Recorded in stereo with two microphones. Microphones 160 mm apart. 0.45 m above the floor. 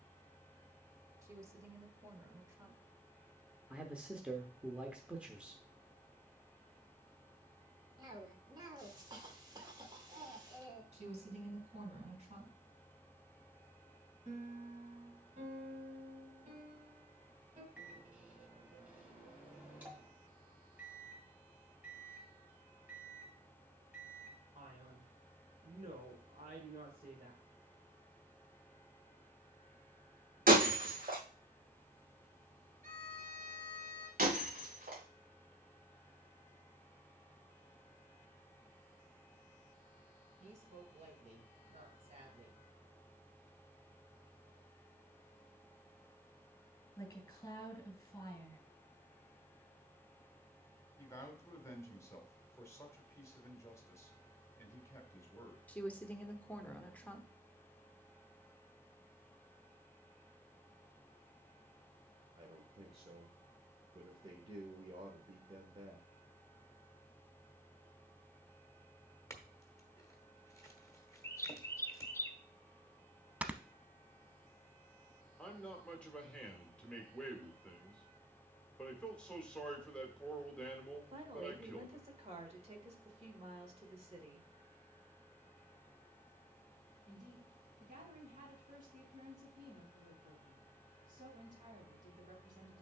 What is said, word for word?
She was sitting in the corner. It looks up. I have a sister who likes butchers. No, no. She was sitting in the corner. It looks up. Ion. No, I do not say that. He spoke lightly, not sadly. Like a cloud of fire. He vowed to avenge himself for such a piece of injustice, and he kept his word. She was sitting in the corner on a trunk. I don't think so, but if they do, we ought to beat them back. I'm not much of a hand to make way with things, but I felt so sorry for that poor old animal Finally, that I he killed lent us a car to take us the few miles to the city. Indeed, the gathering had at first the appearance of being in full enforcement. So entirely did the representatives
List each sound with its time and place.
1.2 s a woman speaking: 20° right (ahead or behind), 1.1 m
3.7 s a man speaking: 5° right (ahead or behind), 0.9 m
8.0 s a cough: 25° right (ahead or behind), 1.5 m
10.9 s a woman speaking: 45° right (ahead or behind), 3.5 m
14.2 s a piano: 45° right (ahead or behind), 1.8 m
17.8 s a microwave: 10° right (ahead or behind), 1.9 m
24.6 s a man speaking: 50° right (ahead or behind), 1.9 m
30.5 s breaking glass: 60° right (ahead or behind), 2 m
32.8 s a violin: 55° right (ahead or behind), 1.6 m
34.2 s breaking glass: 60° right (ahead or behind), 1.3 m
40.4 s a woman speaking: 45° right (ahead or behind), 3.5 m
47.0 s a woman speaking: 20° left (ahead or behind), 3 m
51.0 s a man speaking: 20° left (ahead or behind), 1.5 m
55.7 s a woman speaking: 10° left (ahead or behind), 0.9 m
62.4 s a man speaking: 35° right (ahead or behind), 1.1 m
69.3 s a clink: 20° left (ahead or behind), 1.0 m
71.2 s a bird: 15° left (ahead or behind), 0.6 m
73.4 s snoring: 10° right (ahead or behind), 0.5 m
75.4 s a man speaking: 5° left (ahead or behind), 1.5 m
81.1 s a woman speaking: 40° right (ahead or behind), 1.6 m
87.1 s a woman speaking: 55° right (ahead or behind), 2.5 m